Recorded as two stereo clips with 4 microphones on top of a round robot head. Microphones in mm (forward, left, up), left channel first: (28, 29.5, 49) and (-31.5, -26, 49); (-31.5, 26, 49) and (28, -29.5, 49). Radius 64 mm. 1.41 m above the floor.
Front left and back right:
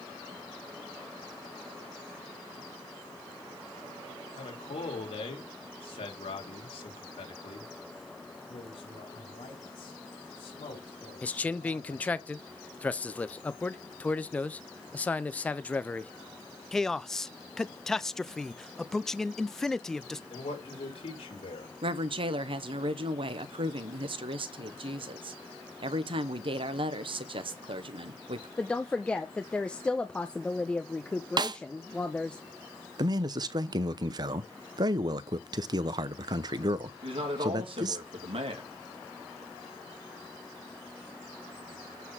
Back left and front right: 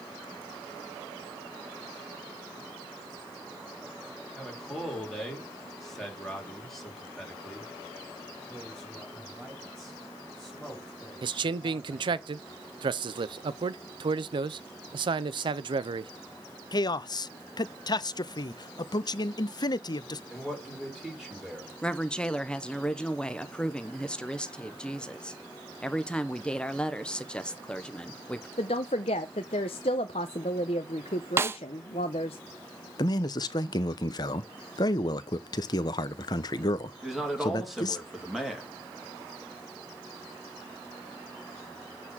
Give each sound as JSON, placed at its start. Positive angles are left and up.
{"t": 4.3, "sound": "a man speaking", "azimuth_deg": 50, "distance_m": 3.0}
{"t": 8.5, "sound": "a man speaking", "azimuth_deg": 55, "distance_m": 4.5}
{"t": 11.2, "sound": "a man speaking", "azimuth_deg": -30, "distance_m": 0.7}
{"t": 16.7, "sound": "a man speaking", "azimuth_deg": 125, "distance_m": 0.6}
{"t": 20.3, "sound": "a man speaking", "azimuth_deg": 45, "distance_m": 5.5}
{"t": 21.8, "sound": "a woman speaking", "azimuth_deg": -145, "distance_m": 1.0}
{"t": 28.6, "sound": "a woman speaking", "azimuth_deg": 120, "distance_m": 0.6}
{"t": 31.4, "sound": "a snare drum", "azimuth_deg": -105, "distance_m": 0.5}
{"t": 33.0, "sound": "a man speaking", "azimuth_deg": 180, "distance_m": 0.7}
{"t": 37.0, "sound": "a man speaking", "azimuth_deg": -130, "distance_m": 2.5}